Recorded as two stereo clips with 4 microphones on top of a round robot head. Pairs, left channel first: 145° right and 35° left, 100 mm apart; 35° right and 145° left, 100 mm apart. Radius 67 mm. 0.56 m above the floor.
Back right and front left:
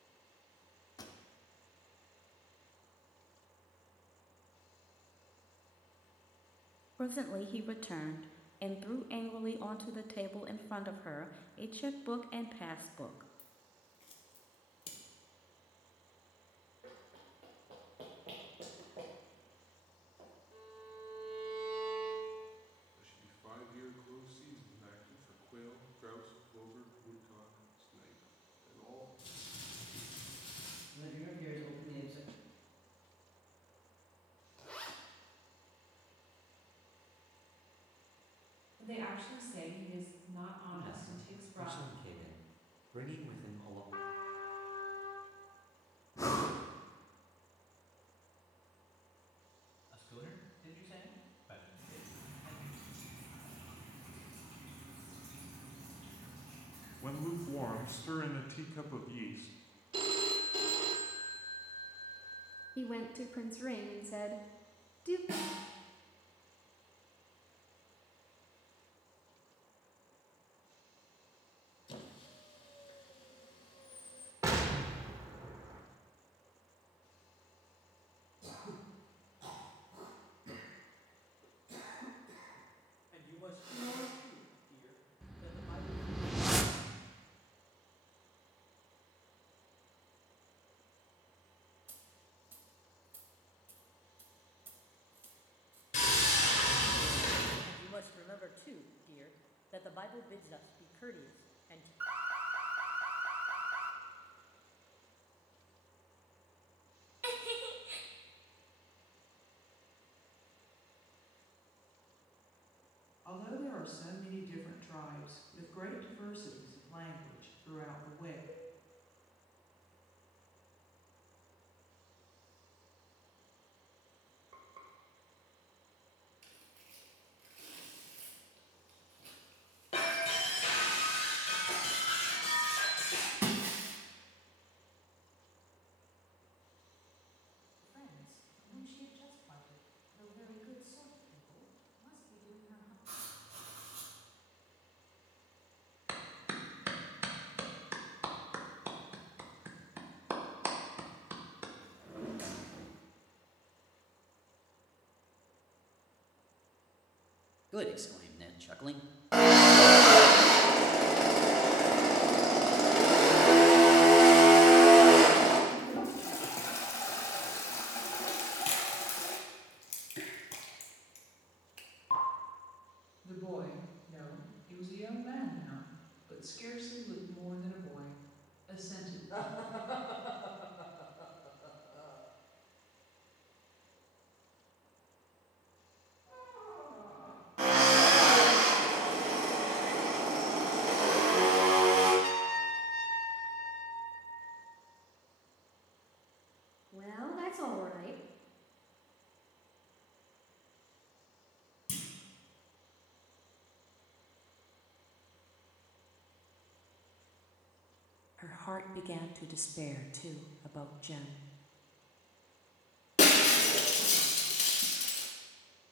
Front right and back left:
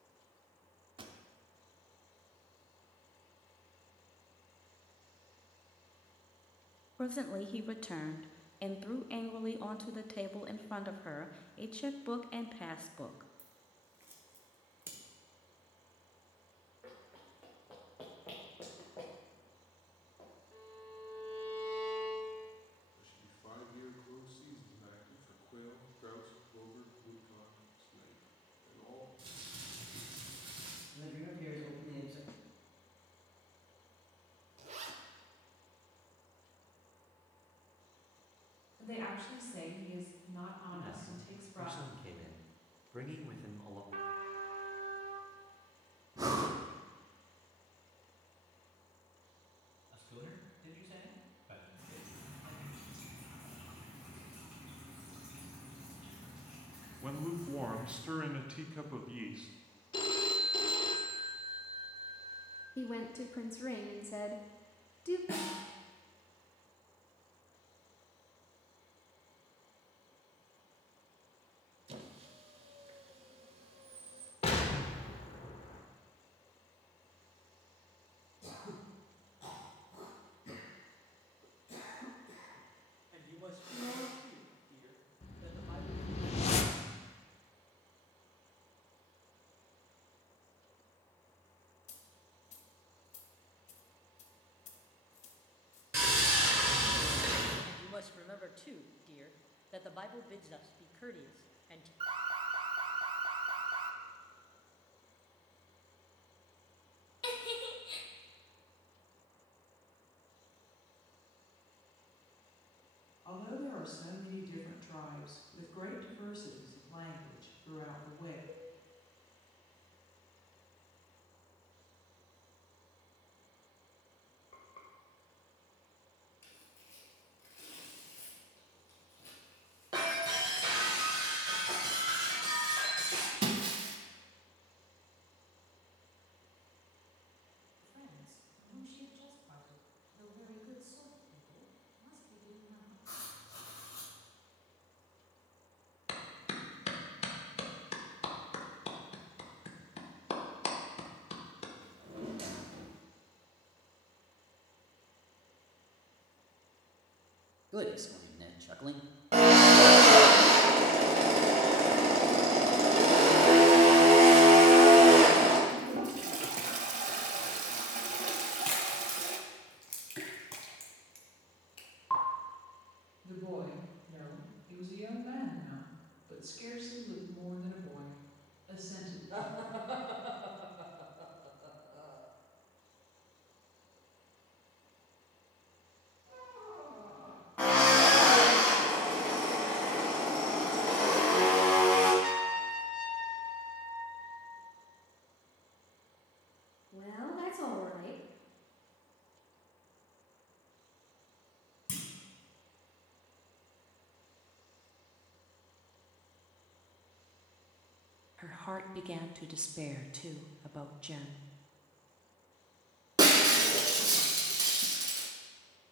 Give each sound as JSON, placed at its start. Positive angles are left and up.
{"t": 1.0, "sound": "a pop", "azimuth_deg": 170, "distance_m": 0.8}
{"t": 7.0, "sound": "a woman speaking", "azimuth_deg": -100, "distance_m": 0.6}
{"t": 13.4, "sound": "scissors", "azimuth_deg": -150, "distance_m": 1.4}
{"t": 16.8, "sound": "running footsteps", "azimuth_deg": 70, "distance_m": 3.5}
{"t": 20.5, "sound": "a violin", "azimuth_deg": 30, "distance_m": 2.5}
{"t": 23.0, "sound": "a man speaking", "azimuth_deg": -40, "distance_m": 1.6}
{"t": 29.2, "sound": "crumpling", "azimuth_deg": 180, "distance_m": 1.7}
{"t": 30.9, "sound": "a man speaking", "azimuth_deg": 55, "distance_m": 3.5}
{"t": 32.3, "sound": "a snare drum", "azimuth_deg": 25, "distance_m": 0.6}
{"t": 34.6, "sound": "a zipper", "azimuth_deg": 135, "distance_m": 0.8}
{"t": 38.8, "sound": "a woman speaking", "azimuth_deg": 25, "distance_m": 3.5}
{"t": 40.7, "sound": "a man speaking", "azimuth_deg": 65, "distance_m": 1.4}
{"t": 43.9, "sound": "a trumpet", "azimuth_deg": 165, "distance_m": 0.7}
{"t": 46.2, "sound": "breathing", "azimuth_deg": 175, "distance_m": 0.9}
{"t": 49.9, "sound": "a man speaking", "azimuth_deg": 140, "distance_m": 4.0}
{"t": 51.8, "sound": "dripping", "azimuth_deg": 60, "distance_m": 4.0}
{"t": 57.0, "sound": "a man speaking", "azimuth_deg": -155, "distance_m": 0.9}
{"t": 59.9, "sound": "a phone ringing", "azimuth_deg": 0, "distance_m": 0.6}
{"t": 62.8, "sound": "a woman speaking", "azimuth_deg": -85, "distance_m": 0.7}
{"t": 65.3, "sound": "a snare drum", "azimuth_deg": 30, "distance_m": 3.5}
{"t": 71.9, "sound": "a squeak", "azimuth_deg": 175, "distance_m": 0.7}
{"t": 74.4, "sound": "an explosion", "azimuth_deg": -25, "distance_m": 1.1}
{"t": 78.4, "sound": "throat clearing", "azimuth_deg": 0, "distance_m": 4.0}
{"t": 83.1, "sound": "a woman speaking", "azimuth_deg": 170, "distance_m": 1.4}
{"t": 85.2, "sound": "a whoosh", "azimuth_deg": -50, "distance_m": 0.7}
{"t": 91.9, "sound": "a dropped coin", "azimuth_deg": -35, "distance_m": 0.9}
{"t": 95.9, "sound": "sawing", "azimuth_deg": -145, "distance_m": 2.5}
{"t": 97.7, "sound": "a woman speaking", "azimuth_deg": -115, "distance_m": 0.7}
{"t": 102.0, "sound": "an alarm", "azimuth_deg": 110, "distance_m": 0.7}
{"t": 107.2, "sound": "a giggle", "azimuth_deg": -25, "distance_m": 1.0}
{"t": 113.2, "sound": "a woman speaking", "azimuth_deg": -75, "distance_m": 1.7}
{"t": 118.5, "sound": "a cowbell", "azimuth_deg": 90, "distance_m": 3.0}
{"t": 124.5, "sound": "frying", "azimuth_deg": -5, "distance_m": 1.5}
{"t": 126.4, "sound": "tearing paper", "azimuth_deg": 30, "distance_m": 2.0}
{"t": 129.9, "sound": "breaking glass", "azimuth_deg": -165, "distance_m": 1.6}
{"t": 133.4, "sound": "breaking glass", "azimuth_deg": 105, "distance_m": 0.6}
{"t": 137.8, "sound": "a woman speaking", "azimuth_deg": 140, "distance_m": 4.0}
{"t": 143.1, "sound": "writing", "azimuth_deg": 25, "distance_m": 2.0}
{"t": 146.1, "sound": "a clap", "azimuth_deg": -30, "distance_m": 1.0}
{"t": 151.8, "sound": "a drawer", "azimuth_deg": 110, "distance_m": 1.2}
{"t": 157.7, "sound": "a man speaking", "azimuth_deg": 125, "distance_m": 0.9}
{"t": 159.3, "sound": "a drill", "azimuth_deg": 125, "distance_m": 1.5}
{"t": 165.7, "sound": "a toilet flushing", "azimuth_deg": 150, "distance_m": 0.7}
{"t": 168.4, "sound": "a crack", "azimuth_deg": -120, "distance_m": 2.0}
{"t": 171.8, "sound": "a finger snap", "azimuth_deg": -40, "distance_m": 1.6}
{"t": 173.2, "sound": "a woman speaking", "azimuth_deg": 130, "distance_m": 3.5}
{"t": 179.3, "sound": "laughter", "azimuth_deg": 155, "distance_m": 2.5}
{"t": 186.3, "sound": "a squeak", "azimuth_deg": 145, "distance_m": 2.0}
{"t": 187.6, "sound": "a drill", "azimuth_deg": 40, "distance_m": 3.0}
{"t": 192.2, "sound": "a trumpet", "azimuth_deg": -135, "distance_m": 0.6}
{"t": 196.9, "sound": "a woman speaking", "azimuth_deg": -45, "distance_m": 1.2}
{"t": 201.9, "sound": "a clunk", "azimuth_deg": -115, "distance_m": 1.5}
{"t": 208.4, "sound": "a woman speaking", "azimuth_deg": -155, "distance_m": 0.8}
{"t": 213.2, "sound": "breaking glass", "azimuth_deg": -160, "distance_m": 1.2}